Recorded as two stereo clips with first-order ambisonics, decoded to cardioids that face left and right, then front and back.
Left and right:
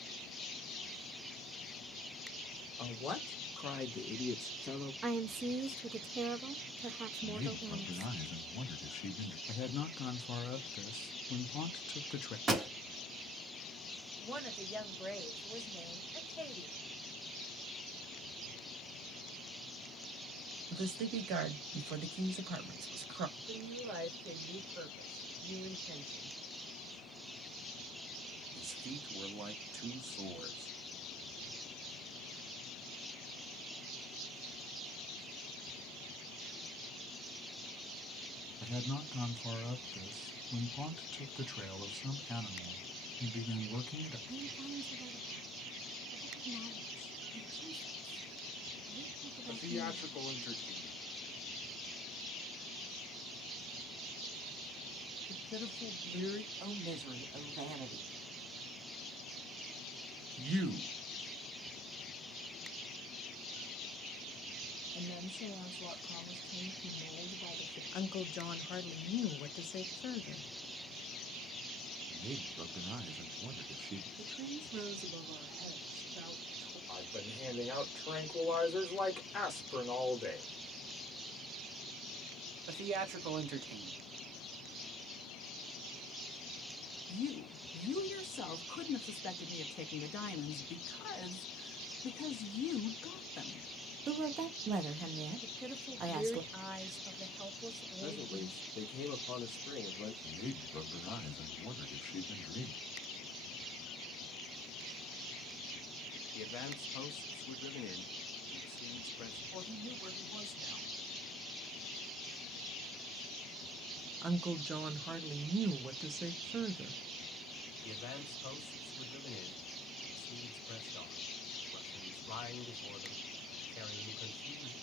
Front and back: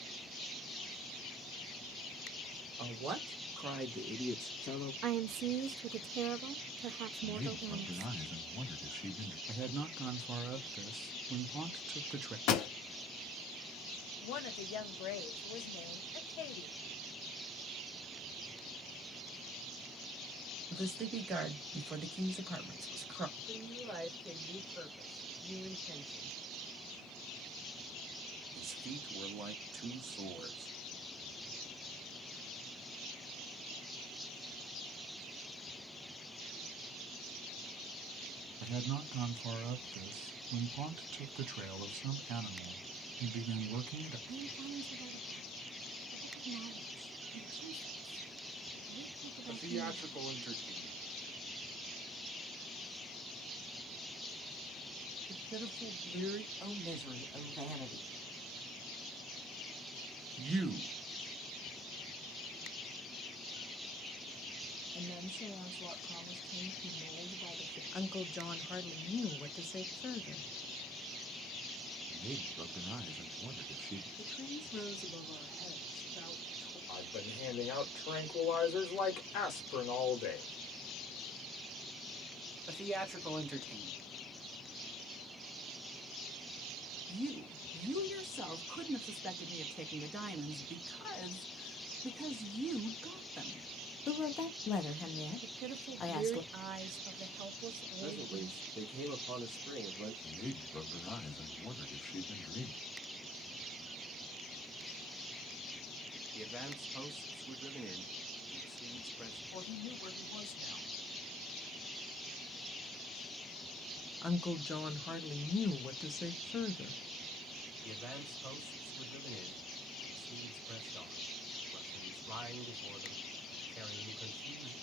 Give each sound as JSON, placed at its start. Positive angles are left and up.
{"t": 2.8, "sound": "a woman speaking", "azimuth_deg": 145, "distance_m": 1.1}
{"t": 5.0, "sound": "a woman speaking", "azimuth_deg": -150, "distance_m": 0.5}
{"t": 7.2, "sound": "a man speaking", "azimuth_deg": 65, "distance_m": 1.3}
{"t": 9.5, "sound": "a man speaking", "azimuth_deg": 120, "distance_m": 0.7}
{"t": 12.5, "sound": "a pop", "azimuth_deg": -15, "distance_m": 0.9}
{"t": 14.2, "sound": "a woman speaking", "azimuth_deg": 0, "distance_m": 1.1}
{"t": 20.7, "sound": "a woman speaking", "azimuth_deg": -115, "distance_m": 1.4}
{"t": 23.4, "sound": "a woman speaking", "azimuth_deg": -110, "distance_m": 1.5}
{"t": 28.6, "sound": "a man speaking", "azimuth_deg": -140, "distance_m": 1.1}
{"t": 38.6, "sound": "a man speaking", "azimuth_deg": -175, "distance_m": 1.2}
{"t": 44.3, "sound": "a woman speaking", "azimuth_deg": -145, "distance_m": 1.7}
{"t": 49.5, "sound": "a man speaking", "azimuth_deg": 125, "distance_m": 1.2}
{"t": 55.3, "sound": "a woman speaking", "azimuth_deg": 115, "distance_m": 0.9}
{"t": 56.6, "sound": "a woman speaking", "azimuth_deg": -75, "distance_m": 1.8}
{"t": 60.4, "sound": "a man speaking", "azimuth_deg": -135, "distance_m": 0.7}
{"t": 64.9, "sound": "a woman speaking", "azimuth_deg": 65, "distance_m": 0.8}
{"t": 67.9, "sound": "a woman speaking", "azimuth_deg": 65, "distance_m": 0.6}
{"t": 72.1, "sound": "a man speaking", "azimuth_deg": -115, "distance_m": 0.5}
{"t": 74.2, "sound": "a woman speaking", "azimuth_deg": -65, "distance_m": 1.3}
{"t": 76.9, "sound": "a man speaking", "azimuth_deg": 30, "distance_m": 1.5}
{"t": 82.7, "sound": "a man speaking", "azimuth_deg": -100, "distance_m": 1.0}
{"t": 87.1, "sound": "a woman speaking", "azimuth_deg": 85, "distance_m": 1.0}
{"t": 94.1, "sound": "a woman speaking", "azimuth_deg": -50, "distance_m": 0.8}
{"t": 95.4, "sound": "a woman speaking", "azimuth_deg": -175, "distance_m": 0.6}
{"t": 98.0, "sound": "a man speaking", "azimuth_deg": 120, "distance_m": 1.0}
{"t": 100.2, "sound": "a man speaking", "azimuth_deg": 60, "distance_m": 1.1}
{"t": 106.3, "sound": "a man speaking", "azimuth_deg": 95, "distance_m": 0.7}
{"t": 109.5, "sound": "a woman speaking", "azimuth_deg": 25, "distance_m": 1.5}
{"t": 114.2, "sound": "a woman speaking", "azimuth_deg": -45, "distance_m": 0.6}
{"t": 117.8, "sound": "a man speaking", "azimuth_deg": 95, "distance_m": 1.4}